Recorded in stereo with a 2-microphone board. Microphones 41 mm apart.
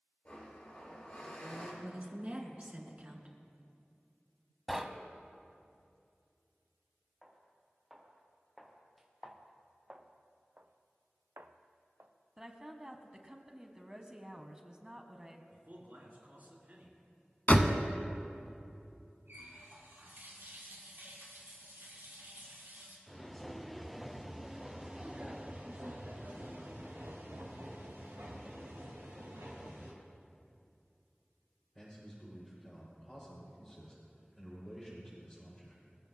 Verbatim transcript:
What is the matter? Said the Count. But I found out that the company of the Rosy Hours was not what I... A full glass costs a penny. Anson's belief cannot possibly consist in a relation to this object.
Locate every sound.
0.2 s a blender: 35° left (ahead or behind), 4 m
1.8 s a woman speaking: 35° right (ahead or behind), 2 m
4.7 s knocking: 10° right (ahead or behind), 0.8 m
7.2 s footsteps: 5° left (ahead or behind), 4 m; by 12.1 s 55° right (ahead or behind), 1.5 m
12.4 s a woman speaking: 20° right (ahead or behind), 1.1 m
15.5 s a man speaking: 45° right (ahead or behind), 3 m
17.5 s a door slam: 45° left (ahead or behind), 1.0 m
19.3 s a running tap: 65° right (ahead or behind), 4.5 m
23.1 s footsteps: 20° left (ahead or behind), 2.5 m; by 29.9 s 80° right, 5.5 m
31.8 s a man speaking: 20° left (ahead or behind), 5 m